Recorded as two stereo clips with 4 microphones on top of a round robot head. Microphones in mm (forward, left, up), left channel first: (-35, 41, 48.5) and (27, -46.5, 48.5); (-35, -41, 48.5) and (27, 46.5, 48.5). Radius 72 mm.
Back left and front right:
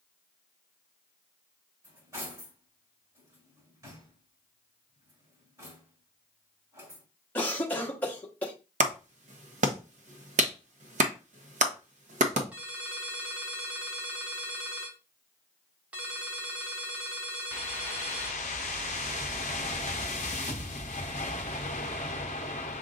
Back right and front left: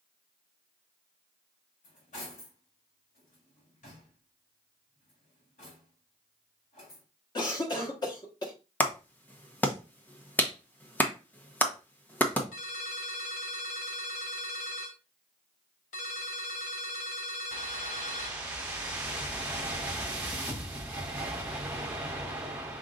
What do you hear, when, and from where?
1.8 s cutlery clinking: 115° right, 3 m
7.3 s a cough: 165° right, 1.1 m
8.8 s a clap: 50° right, 1.0 m
12.5 s a ringtone: 135° right, 1.4 m
17.5 s a whoosh: 130° left, 0.7 m